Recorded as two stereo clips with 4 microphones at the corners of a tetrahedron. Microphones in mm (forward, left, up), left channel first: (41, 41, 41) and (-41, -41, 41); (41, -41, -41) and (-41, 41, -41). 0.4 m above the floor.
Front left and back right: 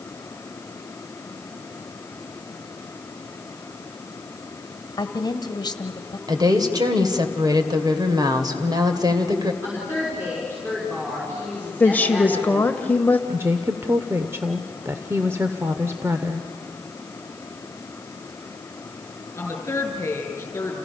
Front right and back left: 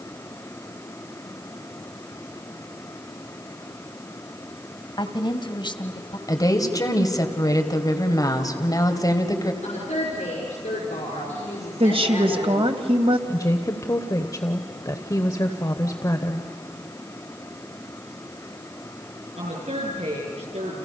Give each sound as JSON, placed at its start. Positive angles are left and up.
{"t": 5.0, "sound": "a woman speaking", "azimuth_deg": -5, "distance_m": 1.6}
{"t": 6.3, "sound": "a woman speaking", "azimuth_deg": -95, "distance_m": 2.0}
{"t": 9.6, "sound": "a woman speaking", "azimuth_deg": -60, "distance_m": 6.0}
{"t": 11.8, "sound": "a woman speaking", "azimuth_deg": 115, "distance_m": 1.7}
{"t": 13.3, "sound": "a woman speaking", "azimuth_deg": -80, "distance_m": 1.0}
{"t": 19.4, "sound": "a woman speaking", "azimuth_deg": 115, "distance_m": 7.0}